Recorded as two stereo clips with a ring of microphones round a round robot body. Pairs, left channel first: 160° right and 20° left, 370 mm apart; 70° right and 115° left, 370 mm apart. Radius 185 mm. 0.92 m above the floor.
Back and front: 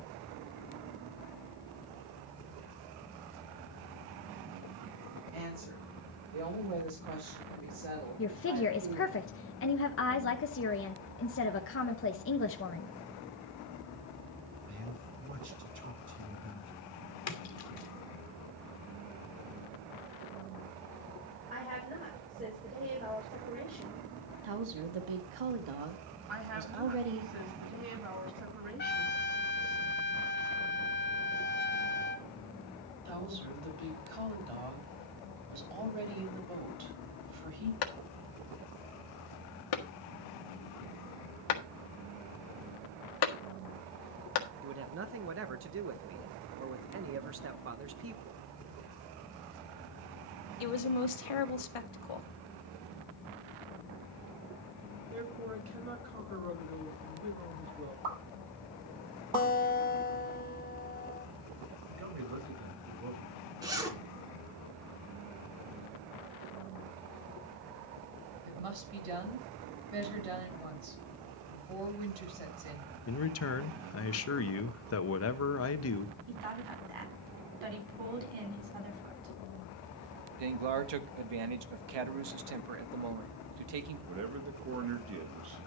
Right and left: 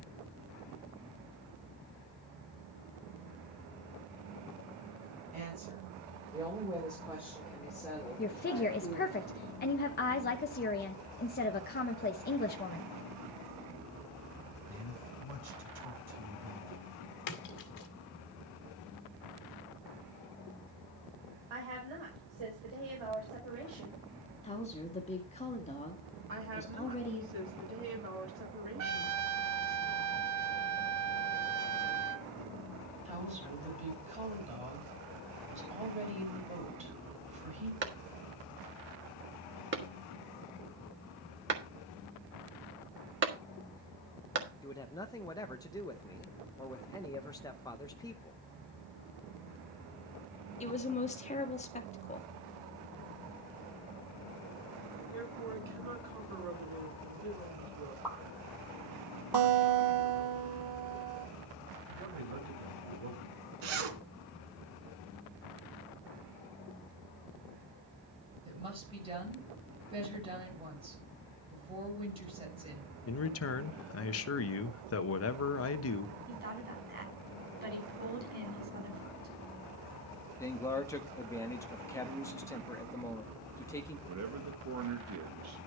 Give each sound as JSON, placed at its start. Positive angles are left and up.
{"t": 5.3, "sound": "a woman speaking", "azimuth_deg": 40, "distance_m": 4.5}
{"t": 8.2, "sound": "a woman speaking", "azimuth_deg": -120, "distance_m": 0.8}
{"t": 14.7, "sound": "a man speaking", "azimuth_deg": 85, "distance_m": 8.0}
{"t": 17.3, "sound": "a splash", "azimuth_deg": -105, "distance_m": 1.5}
{"t": 21.5, "sound": "a woman speaking", "azimuth_deg": 90, "distance_m": 4.5}
{"t": 24.4, "sound": "a woman speaking", "azimuth_deg": 5, "distance_m": 1.3}
{"t": 26.3, "sound": "a woman speaking", "azimuth_deg": 55, "distance_m": 7.5}
{"t": 28.8, "sound": "a trumpet", "azimuth_deg": 145, "distance_m": 1.0}
{"t": 33.0, "sound": "a woman speaking", "azimuth_deg": 40, "distance_m": 5.0}
{"t": 37.8, "sound": "a clap", "azimuth_deg": 175, "distance_m": 1.7}
{"t": 44.6, "sound": "a man speaking", "azimuth_deg": 5, "distance_m": 0.8}
{"t": 50.6, "sound": "a woman speaking", "azimuth_deg": -140, "distance_m": 1.4}
{"t": 55.1, "sound": "a man speaking", "azimuth_deg": 75, "distance_m": 8.0}
{"t": 58.0, "sound": "a pop", "azimuth_deg": 25, "distance_m": 3.5}
{"t": 59.3, "sound": "a guitar", "azimuth_deg": 135, "distance_m": 0.8}
{"t": 61.9, "sound": "a man speaking", "azimuth_deg": 80, "distance_m": 3.5}
{"t": 63.6, "sound": "a zipper", "azimuth_deg": 105, "distance_m": 3.0}
{"t": 68.5, "sound": "a woman speaking", "azimuth_deg": 35, "distance_m": 6.0}
{"t": 73.1, "sound": "a man speaking", "azimuth_deg": -115, "distance_m": 0.9}
{"t": 76.3, "sound": "a woman speaking", "azimuth_deg": 45, "distance_m": 6.5}
{"t": 80.4, "sound": "a man speaking", "azimuth_deg": 15, "distance_m": 1.3}
{"t": 84.1, "sound": "a man speaking", "azimuth_deg": 70, "distance_m": 1.3}